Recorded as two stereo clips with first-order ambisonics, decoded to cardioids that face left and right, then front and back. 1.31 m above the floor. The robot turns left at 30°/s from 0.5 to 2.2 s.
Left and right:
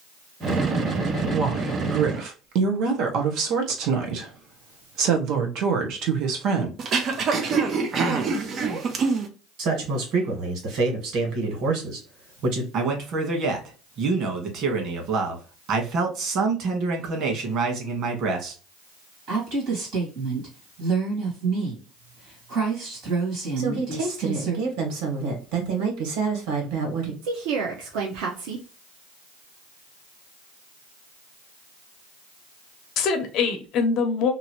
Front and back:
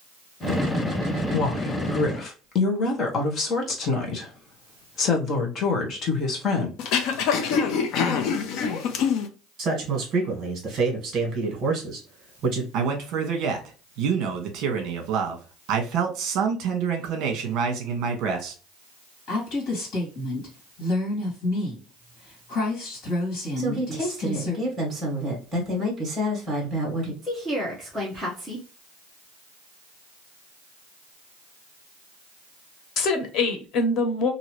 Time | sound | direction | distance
1.3 | a woman speaking | 30° right | 1.0 m
6.8 | throat clearing | 30° right | 0.5 m
9.6 | a man speaking | 125° right | 1.6 m
12.7 | a man speaking | 140° right | 1.1 m
19.3 | a woman speaking | 45° right | 1.9 m
23.6 | a woman speaking | 100° right | 1.7 m
27.2 | a woman speaking | 85° right | 0.9 m
33.0 | a woman speaking | 45° left | 0.8 m